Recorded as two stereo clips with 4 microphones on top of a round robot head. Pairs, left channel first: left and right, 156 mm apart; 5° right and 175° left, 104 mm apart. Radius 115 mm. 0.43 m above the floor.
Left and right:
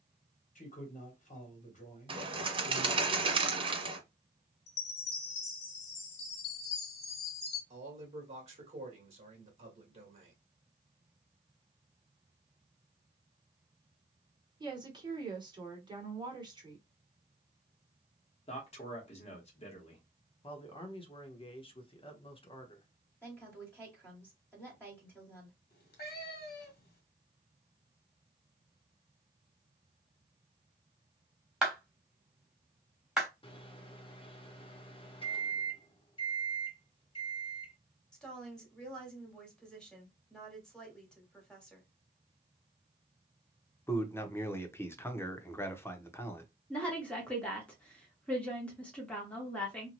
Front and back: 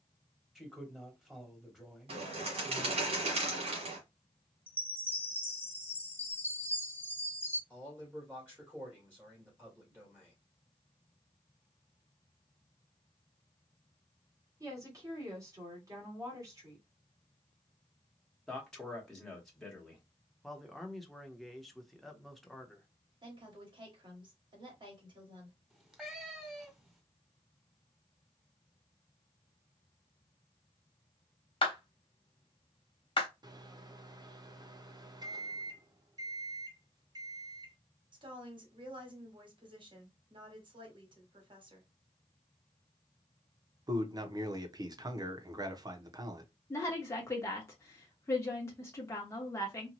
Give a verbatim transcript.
She could not follow the drawing. All LibriVox recordings are in the public domain. He has a curio store down on Water Street. Doc tore up his notes bitterly. While the armies were engaged with the utmost ardor. Then cover with cake crumbs and let bake until done. Stallings, realizing the boy's position, nodded slightly to the professor. Food not merely appeased hunger and gratified the palate. Not exactly that, rejoined Mister Brownlow, laughing.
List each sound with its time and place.
0.6 s a man speaking: 90° left, 1.9 m
2.1 s a bird: 145° right, 1.2 m
4.7 s a chime: 70° left, 1.1 m
7.7 s a man speaking: 115° right, 1.8 m
14.6 s a woman speaking: 140° right, 1.9 m
18.5 s a man speaking: 75° left, 1.3 m
20.4 s a man speaking: 85° left, 1.1 m
23.2 s a woman speaking: 165° left, 1.8 m
25.7 s a cat meowing: 90° left, 1.7 m
31.6 s a clap: 5° right, 1.4 m
33.4 s a microwave: 135° left, 0.8 m
38.1 s a woman speaking: 175° left, 2 m
43.9 s a man speaking: 155° left, 0.9 m
46.7 s a woman speaking: 15° left, 1.0 m